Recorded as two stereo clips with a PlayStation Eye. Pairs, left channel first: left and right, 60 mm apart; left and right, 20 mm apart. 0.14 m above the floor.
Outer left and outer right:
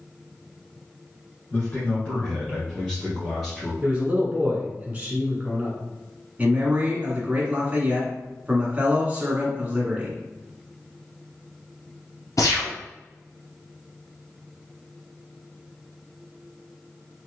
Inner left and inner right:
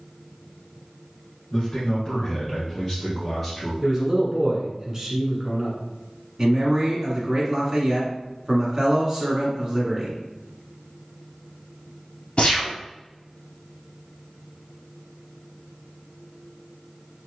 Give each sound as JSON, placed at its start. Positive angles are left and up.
{"t": 1.5, "sound": "a man speaking", "side_deg": 25, "distance_m": 1.5}
{"t": 3.8, "sound": "a man speaking", "side_deg": -20, "distance_m": 1.7}
{"t": 6.4, "sound": "a man speaking", "side_deg": -20, "distance_m": 1.3}
{"t": 12.4, "sound": "a gunshot", "side_deg": 70, "distance_m": 1.7}